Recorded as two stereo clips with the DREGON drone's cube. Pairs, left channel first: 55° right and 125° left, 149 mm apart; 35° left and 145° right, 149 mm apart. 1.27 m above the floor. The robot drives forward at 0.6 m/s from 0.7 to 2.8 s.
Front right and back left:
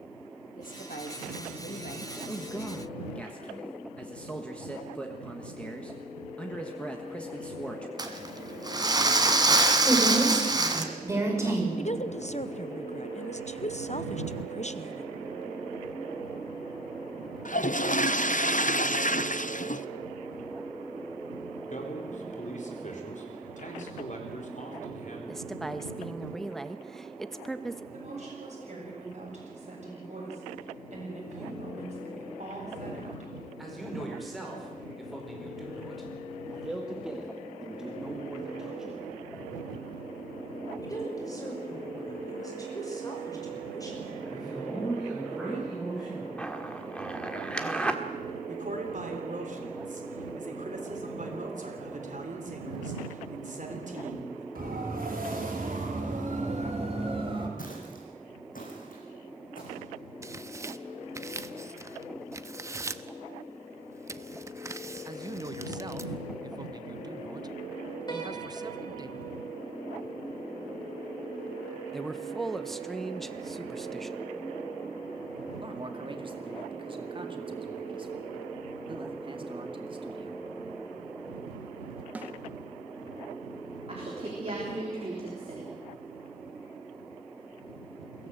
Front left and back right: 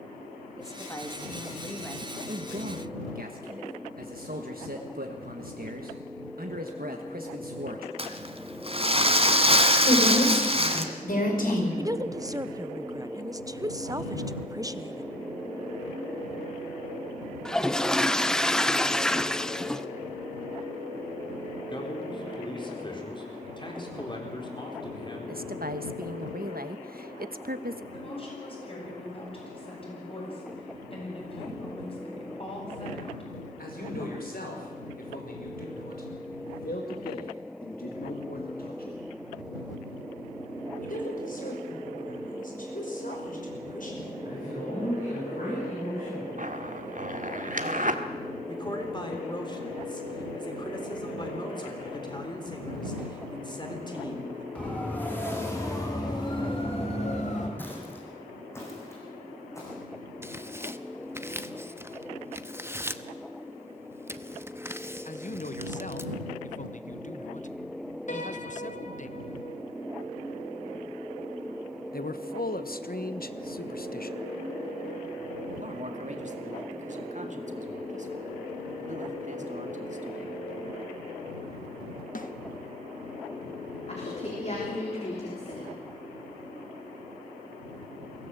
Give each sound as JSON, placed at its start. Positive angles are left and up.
{"t": 0.6, "sound": "a woman speaking", "azimuth_deg": -35, "distance_m": 2.5}
{"t": 2.3, "sound": "a man speaking", "azimuth_deg": -125, "distance_m": 1.2}
{"t": 8.0, "sound": "crumpling", "azimuth_deg": 180, "distance_m": 1.8}
{"t": 9.8, "sound": "a woman speaking", "azimuth_deg": 55, "distance_m": 5.5}
{"t": 11.8, "sound": "a woman speaking", "azimuth_deg": -85, "distance_m": 0.9}
{"t": 17.4, "sound": "a toilet flushing", "azimuth_deg": -50, "distance_m": 0.6}
{"t": 21.7, "sound": "a man speaking", "azimuth_deg": -25, "distance_m": 4.0}
{"t": 25.3, "sound": "a woman speaking", "azimuth_deg": -145, "distance_m": 1.1}
{"t": 27.9, "sound": "a woman speaking", "azimuth_deg": 85, "distance_m": 8.0}
{"t": 33.6, "sound": "a man speaking", "azimuth_deg": 35, "distance_m": 5.5}
{"t": 36.5, "sound": "a man speaking", "azimuth_deg": 40, "distance_m": 1.9}
{"t": 40.8, "sound": "a woman speaking", "azimuth_deg": 10, "distance_m": 6.0}
{"t": 44.2, "sound": "a man speaking", "azimuth_deg": 40, "distance_m": 8.5}
{"t": 46.4, "sound": "a zipper", "azimuth_deg": -135, "distance_m": 1.4}
{"t": 48.5, "sound": "a man speaking", "azimuth_deg": 95, "distance_m": 3.5}
{"t": 54.5, "sound": "a siren", "azimuth_deg": 115, "distance_m": 4.5}
{"t": 57.6, "sound": "footsteps", "azimuth_deg": -40, "distance_m": 4.0}
{"t": 60.2, "sound": "tearing paper", "azimuth_deg": 165, "distance_m": 0.6}
{"t": 65.0, "sound": "a man speaking", "azimuth_deg": 65, "distance_m": 0.9}
{"t": 68.1, "sound": "a piano", "azimuth_deg": 5, "distance_m": 2.5}
{"t": 71.9, "sound": "a man speaking", "azimuth_deg": 35, "distance_m": 1.0}
{"t": 75.6, "sound": "a man speaking", "azimuth_deg": 180, "distance_m": 2.0}
{"t": 82.2, "sound": "a snare drum", "azimuth_deg": 45, "distance_m": 1.0}
{"t": 83.9, "sound": "a woman speaking", "azimuth_deg": 75, "distance_m": 4.0}